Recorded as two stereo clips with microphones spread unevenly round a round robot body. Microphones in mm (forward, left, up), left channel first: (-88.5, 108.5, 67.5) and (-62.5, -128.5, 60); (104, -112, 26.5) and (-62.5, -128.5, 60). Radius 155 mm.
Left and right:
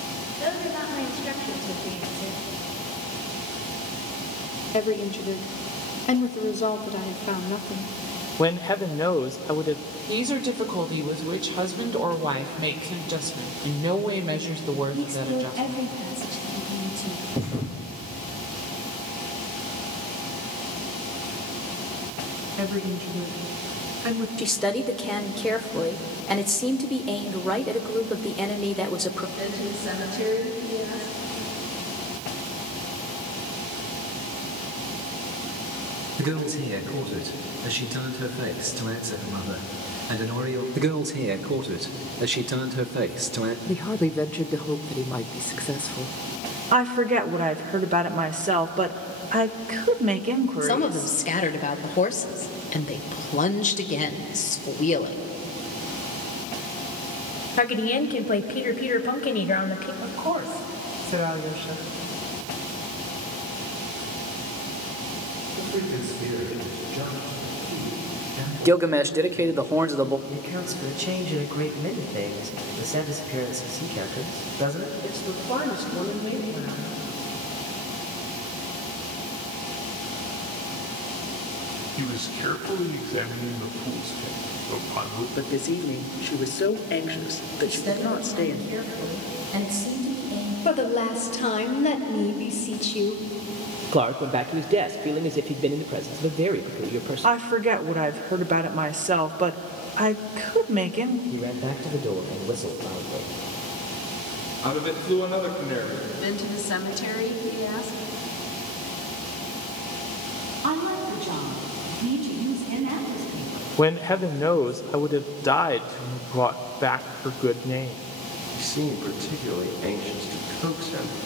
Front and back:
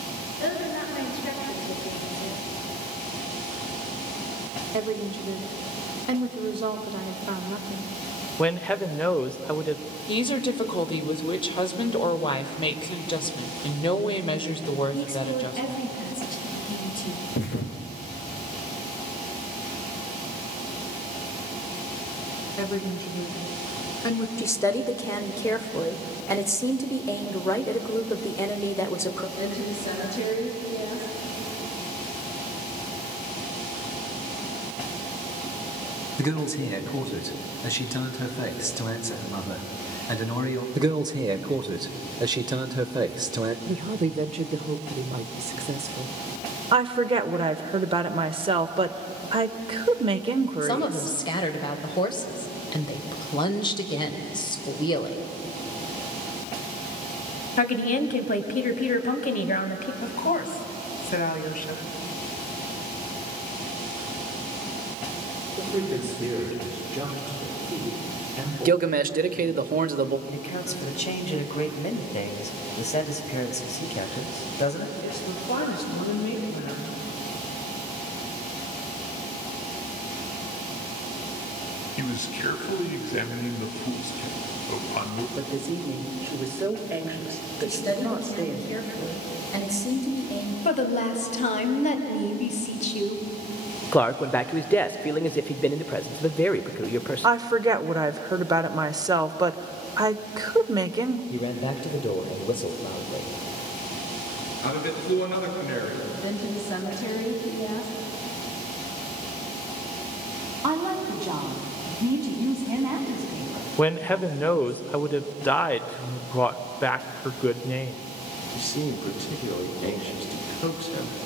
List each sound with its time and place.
0.4 s a woman speaking: 5° left, 7.5 m
4.7 s a woman speaking: 130° left, 1.5 m
8.4 s a man speaking: 40° left, 0.9 m
10.1 s a woman speaking: 20° right, 1.8 m
14.9 s a woman speaking: 25° right, 4.5 m
17.3 s a thud: 5° right, 2.5 m
22.6 s a woman speaking: 60° right, 4 m
24.4 s a woman speaking: 5° left, 1.6 m
29.4 s a woman speaking: 45° right, 7.5 m
36.2 s a man speaking: 65° right, 3.5 m
40.8 s a man speaking: 105° right, 1.3 m
43.7 s a woman speaking: 175° left, 0.9 m
46.7 s a woman speaking: 120° right, 1.2 m
50.6 s a woman speaking: 45° left, 1.8 m
57.6 s a woman speaking: 40° left, 1.8 m
60.0 s a woman speaking: 15° right, 2 m
65.5 s a man speaking: 95° right, 10 m
68.7 s a man speaking: 155° right, 1.2 m
70.3 s a man speaking: 25° right, 2.5 m
75.0 s a woman speaking: 10° right, 9 m
82.0 s a man speaking: 20° right, 2.5 m
85.3 s a woman speaking: 100° left, 1.8 m
87.6 s a woman speaking: 65° right, 5.5 m
90.7 s a woman speaking: 35° left, 1.8 m
93.9 s a man speaking: 50° right, 1.0 m
97.2 s a woman speaking: 105° right, 1.2 m
101.3 s a man speaking: 20° right, 1.9 m
104.6 s a man speaking: 10° right, 7 m
106.2 s a woman speaking: 80° left, 3 m
110.6 s a woman speaking: 100° right, 3.5 m
113.8 s a man speaking: 35° left, 0.9 m
118.5 s a man speaking: 45° right, 5 m